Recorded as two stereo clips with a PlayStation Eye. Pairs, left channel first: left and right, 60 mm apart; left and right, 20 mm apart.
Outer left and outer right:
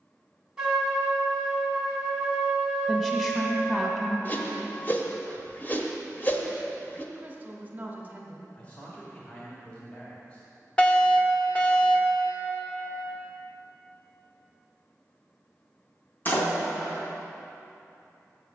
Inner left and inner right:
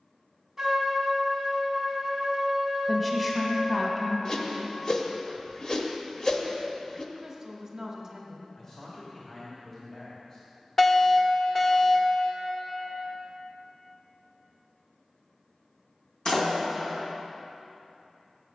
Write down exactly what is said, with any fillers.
Then she shrank back and... Crystal was not attending. I sauntered behind the prison barracks.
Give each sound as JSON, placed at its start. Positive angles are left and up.
{"t": 0.6, "sound": "a trumpet", "side_deg": -15, "distance_m": 1.5}
{"t": 2.9, "sound": "a woman speaking", "side_deg": 5, "distance_m": 1.3}
{"t": 4.2, "sound": "a whoosh", "side_deg": 35, "distance_m": 0.8}
{"t": 7.2, "sound": "a woman speaking", "side_deg": -30, "distance_m": 1.1}
{"t": 8.5, "sound": "a man speaking", "side_deg": 20, "distance_m": 1.5}
{"t": 10.8, "sound": "a fire alarm", "side_deg": 20, "distance_m": 2.0}
{"t": 16.2, "sound": "a door slam", "side_deg": 30, "distance_m": 1.8}